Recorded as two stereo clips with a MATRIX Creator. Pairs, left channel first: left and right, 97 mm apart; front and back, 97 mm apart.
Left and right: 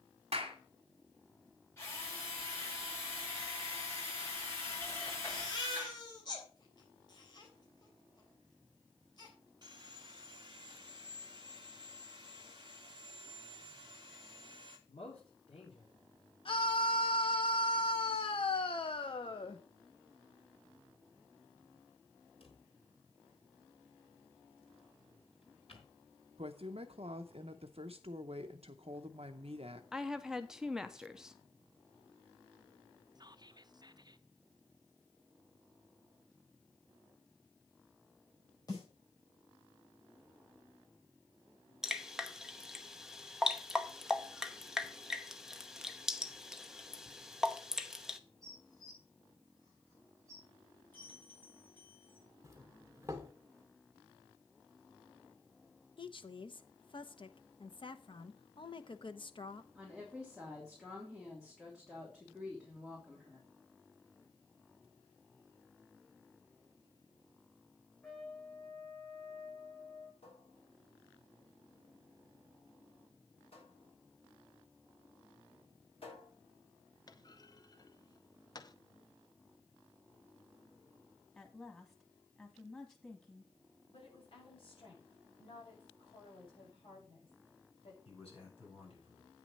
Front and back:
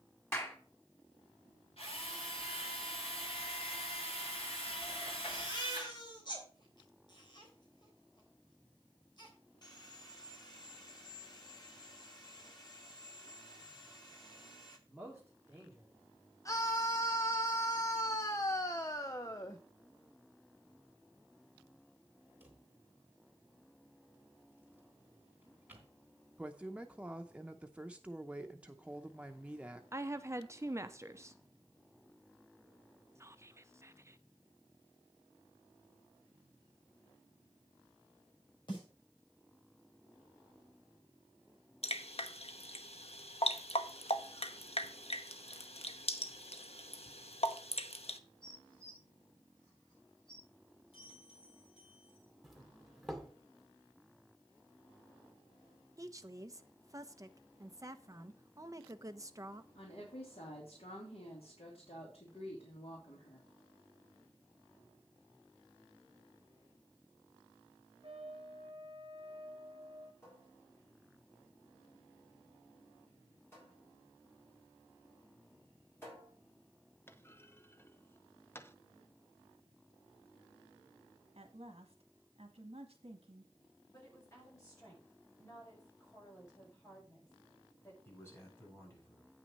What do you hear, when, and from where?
0.3 s a clap: 70° right, 1.9 m
1.8 s a drill: 25° left, 7.5 m
5.3 s a baby crying: 45° left, 3.5 m
9.6 s sawing: 45° right, 1.9 m
14.9 s a man speaking: 95° left, 2 m
16.4 s a scream: 60° left, 0.7 m
22.4 s a drawer: 105° left, 3 m
26.4 s a woman speaking: 100° right, 0.6 m
29.9 s a woman speaking: 165° right, 0.7 m
33.1 s whispering: 125° right, 0.5 m
38.7 s a snare drum: 40° left, 6 m
41.8 s dripping: 5° right, 0.8 m
48.4 s dishes clattering: 40° left, 7.5 m
50.9 s a bell: 20° left, 4 m
52.4 s a doorbell: 90° right, 1.2 m
56.0 s a woman speaking: 125° left, 0.8 m
59.8 s a woman speaking: straight ahead, 3 m
68.0 s a trumpet: 165° left, 1.5 m
70.2 s a cupboard door: 65° left, 4 m
77.1 s a clunk: 60° left, 0.6 m
81.3 s a woman speaking: 160° left, 1.7 m
83.9 s a woman speaking: 60° left, 6.5 m
88.0 s a man speaking: 65° left, 6.5 m